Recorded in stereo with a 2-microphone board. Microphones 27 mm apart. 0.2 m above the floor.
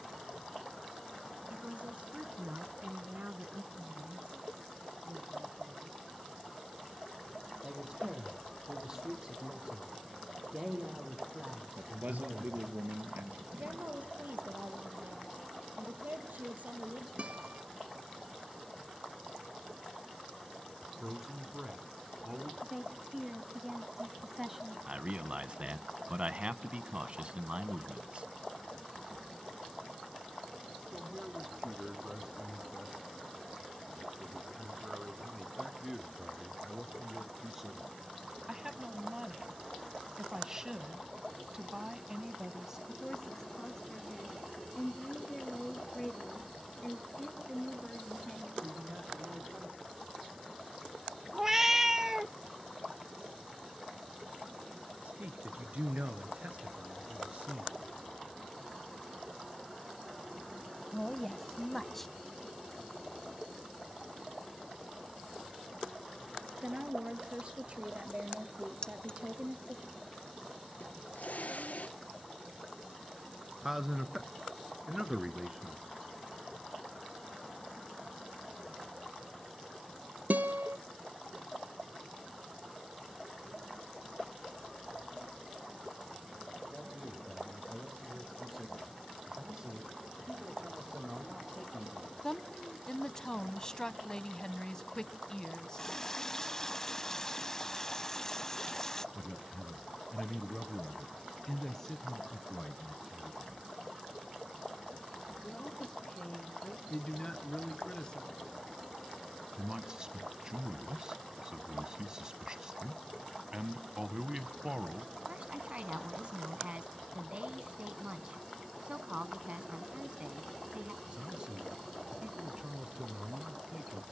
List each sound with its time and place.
1.5 s a woman speaking: 55° right (ahead or behind), 1.7 m
3.7 s a woman speaking: 65° right (ahead or behind), 9 m
7.6 s a man speaking: 25° right (ahead or behind), 8 m
11.8 s a man speaking: 70° right (ahead or behind), 3.5 m
13.6 s a woman speaking: 75° right (ahead or behind), 5.5 m
17.2 s a guitar: 50° right (ahead or behind), 1.1 m
20.8 s a man speaking: 15° right (ahead or behind), 1.8 m
22.6 s a woman speaking: 10° right (ahead or behind), 1.6 m
24.9 s a man speaking: 35° right (ahead or behind), 1.3 m
30.9 s a man speaking: 25° right (ahead or behind), 2.5 m
35.6 s a man speaking: 15° right (ahead or behind), 3.5 m
38.5 s a woman speaking: 20° right (ahead or behind), 1.2 m
42.9 s a woman speaking: 15° left (ahead or behind), 4 m
48.6 s a man speaking: 55° right (ahead or behind), 8 m
51.3 s a cat meowing: 20° right (ahead or behind), 0.6 m
55.0 s a man speaking: 55° right (ahead or behind), 3 m
60.9 s a woman speaking: 10° left (ahead or behind), 1.0 m
66.6 s a woman speaking: 40° right (ahead or behind), 3.5 m
68.8 s keys jangling: 30° left (ahead or behind), 1.1 m
70.8 s a hiss: 60° left (ahead or behind), 1.8 m
73.6 s a man speaking: 15° right (ahead or behind), 2.5 m
80.3 s a guitar: 70° right (ahead or behind), 1.4 m
86.7 s a man speaking: 10° right (ahead or behind), 7.5 m
89.3 s a man speaking: 30° right (ahead or behind), 9.5 m
92.2 s a woman speaking: 25° left (ahead or behind), 1.1 m
95.8 s a running tap: 20° left (ahead or behind), 0.8 m
99.2 s a man speaking: 15° left (ahead or behind), 1.6 m
105.4 s a woman speaking: 25° left (ahead or behind), 4.5 m
106.9 s a man speaking: 25° left (ahead or behind), 3 m
109.6 s a man speaking: 25° right (ahead or behind), 1.4 m
115.3 s a woman speaking: 45° right (ahead or behind), 1.6 m
121.0 s a man speaking: 35° right (ahead or behind), 2.5 m